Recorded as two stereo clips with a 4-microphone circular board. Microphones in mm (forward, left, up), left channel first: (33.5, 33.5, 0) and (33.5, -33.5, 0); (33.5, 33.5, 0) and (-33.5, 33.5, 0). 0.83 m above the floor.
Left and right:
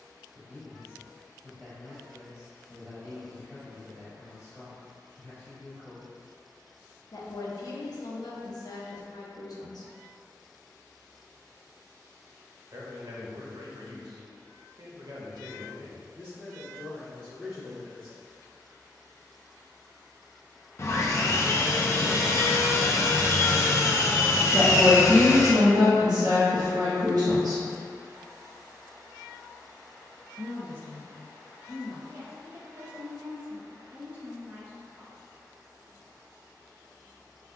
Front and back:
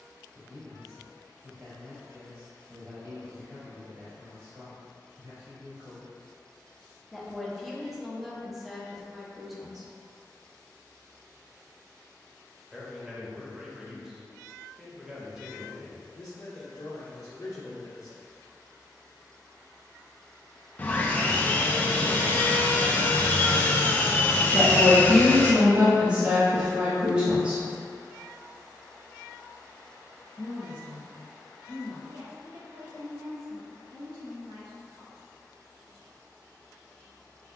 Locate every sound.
0.3 s a man speaking: 170° right, 1.8 m
7.1 s a woman speaking: 95° left, 0.9 m
12.7 s a man speaking: 95° right, 0.9 m
16.1 s a man speaking: straight ahead, 1.3 m
20.8 s sawing: 60° left, 0.5 m
24.5 s a woman speaking: 120° right, 1.3 m
30.4 s a woman speaking: 45° left, 0.6 m
32.1 s a woman speaking: 160° right, 1.4 m